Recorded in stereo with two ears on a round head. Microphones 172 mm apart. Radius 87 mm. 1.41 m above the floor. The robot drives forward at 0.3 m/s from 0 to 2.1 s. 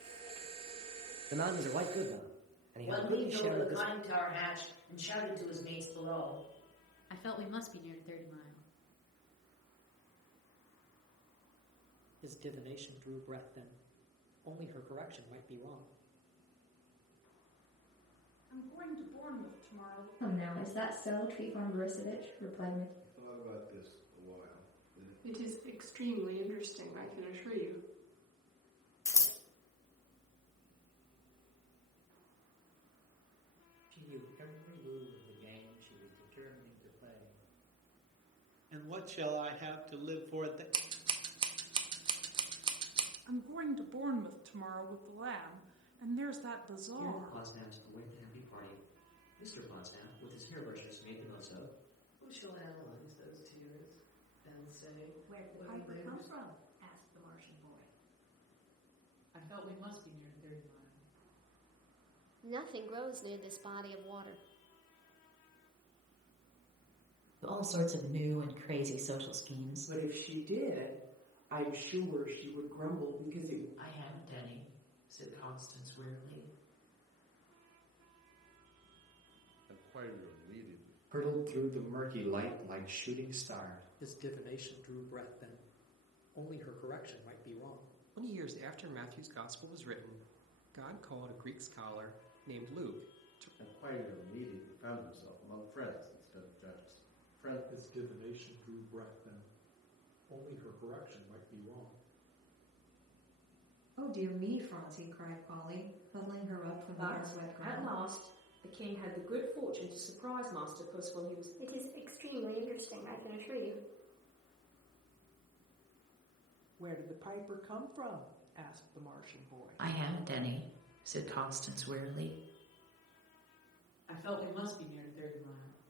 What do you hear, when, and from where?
1.3 s a man speaking: 50° right (ahead or behind), 0.5 m; by 3.8 s 35° right (ahead or behind), 0.7 m
2.8 s a woman speaking: 70° left (ahead or behind), 2.5 m
7.1 s a woman speaking: 65° left (ahead or behind), 0.7 m
12.2 s a man speaking: 35° right (ahead or behind), 0.7 m
18.5 s a woman speaking: 65° left (ahead or behind), 2 m
20.2 s a woman speaking: 60° left (ahead or behind), 1.4 m
23.0 s a man speaking: 55° right (ahead or behind), 2 m
25.2 s a woman speaking: 80° right, 1.3 m
29.1 s scissors: 15° left (ahead or behind), 0.7 m
33.9 s a man speaking: 45° right (ahead or behind), 1.4 m
38.7 s a man speaking: 35° right (ahead or behind), 0.7 m
40.7 s scissors: 25° right (ahead or behind), 0.5 m
43.3 s a woman speaking: 65° right (ahead or behind), 0.7 m
47.0 s a man speaking: 85° left, 2.5 m
52.2 s a woman speaking: 70° left (ahead or behind), 2 m
55.3 s a woman speaking: 75° right (ahead or behind), 1.9 m
59.3 s a woman speaking: 25° right (ahead or behind), 1.4 m
62.4 s a woman speaking: 25° right (ahead or behind), 0.5 m
67.4 s a woman speaking: 35° right (ahead or behind), 0.8 m
69.9 s a woman speaking: 50° right (ahead or behind), 1.3 m
73.8 s a woman speaking: 75° left (ahead or behind), 3 m
79.7 s a man speaking: 55° right (ahead or behind), 0.7 m
81.1 s a man speaking: 45° right (ahead or behind), 1.4 m
84.0 s a man speaking: 45° left (ahead or behind), 0.8 m
88.2 s a man speaking: 65° right (ahead or behind), 0.6 m
93.6 s a man speaking: 70° left (ahead or behind), 1.7 m
97.7 s a man speaking: 35° right (ahead or behind), 1.3 m
104.0 s a woman speaking: 60° right (ahead or behind), 1.9 m
107.0 s a man speaking: 25° right (ahead or behind), 1.4 m
111.6 s a woman speaking: 10° right (ahead or behind), 1.5 m
116.8 s a woman speaking: 25° right (ahead or behind), 0.6 m
119.8 s a woman speaking: 55° right (ahead or behind), 0.9 m
124.1 s a woman speaking: 80° left, 3 m